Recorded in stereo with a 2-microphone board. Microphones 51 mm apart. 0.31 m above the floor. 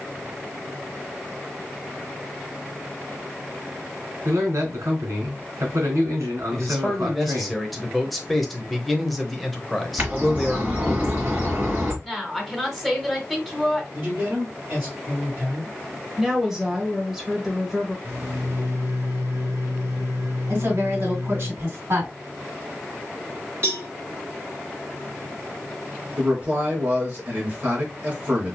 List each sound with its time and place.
4.2 s a man speaking: 65° right (ahead or behind), 2.5 m
6.5 s a man speaking: 5° left (ahead or behind), 0.9 m
10.0 s a bird: 35° right (ahead or behind), 2.5 m
12.0 s a woman speaking: 10° left (ahead or behind), 1.2 m
13.9 s a man speaking: 20° right (ahead or behind), 2.5 m
16.2 s a woman speaking: 5° right (ahead or behind), 1.3 m
18.1 s a microwave: 50° right (ahead or behind), 1.8 m
20.5 s a woman speaking: 50° right (ahead or behind), 3 m
23.6 s a cowbell: 50° right (ahead or behind), 2.5 m
26.2 s a man speaking: 30° right (ahead or behind), 2.5 m